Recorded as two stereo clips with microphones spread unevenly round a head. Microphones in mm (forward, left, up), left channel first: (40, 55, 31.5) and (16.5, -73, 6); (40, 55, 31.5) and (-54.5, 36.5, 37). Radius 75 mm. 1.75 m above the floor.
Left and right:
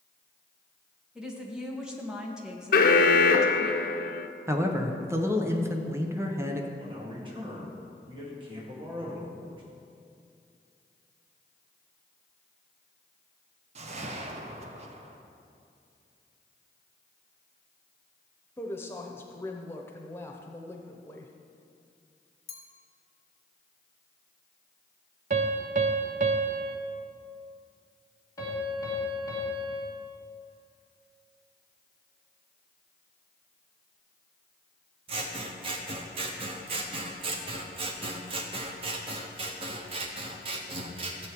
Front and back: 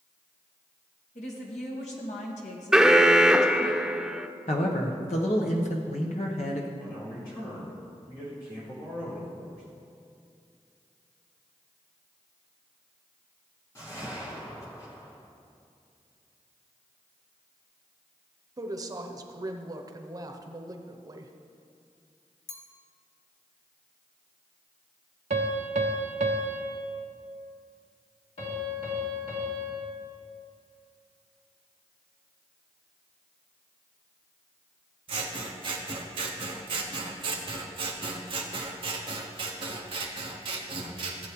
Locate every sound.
1.1 s a woman speaking: 10° right, 1.6 m
2.7 s an alarm: 105° left, 0.6 m
4.5 s a man speaking: 25° right, 1.1 m
6.8 s a man speaking: 50° right, 2.5 m
13.8 s a whoosh: 60° right, 0.8 m
18.6 s a woman speaking: 150° left, 0.8 m
22.5 s a clink: 65° left, 1.5 m
25.3 s a piano: 145° right, 0.5 m
28.4 s a piano: 15° left, 2.5 m
35.1 s scissors: 155° right, 0.7 m